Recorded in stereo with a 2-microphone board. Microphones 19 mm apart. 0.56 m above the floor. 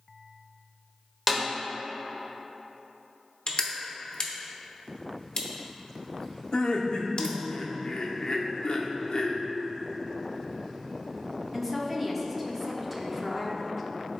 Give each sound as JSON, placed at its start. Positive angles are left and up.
{"t": 1.3, "sound": "a snare drum", "side_deg": -5, "distance_m": 1.0}
{"t": 3.5, "sound": "crushing", "side_deg": 40, "distance_m": 0.9}
{"t": 6.5, "sound": "laughter", "side_deg": 50, "distance_m": 0.8}
{"t": 11.5, "sound": "a woman speaking", "side_deg": -15, "distance_m": 1.1}